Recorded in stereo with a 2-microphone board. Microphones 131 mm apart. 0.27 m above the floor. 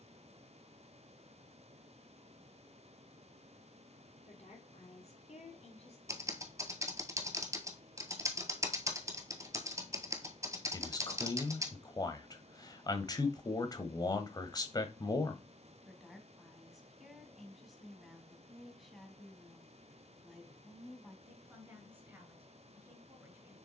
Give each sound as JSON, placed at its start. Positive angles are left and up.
{"t": 4.3, "sound": "a woman speaking", "side_deg": 55, "distance_m": 3.0}
{"t": 6.1, "sound": "typing on a keyboard", "side_deg": -25, "distance_m": 1.3}
{"t": 10.7, "sound": "a man speaking", "side_deg": 30, "distance_m": 1.4}
{"t": 15.9, "sound": "a woman speaking", "side_deg": 0, "distance_m": 2.5}
{"t": 21.3, "sound": "a woman speaking", "side_deg": -15, "distance_m": 4.5}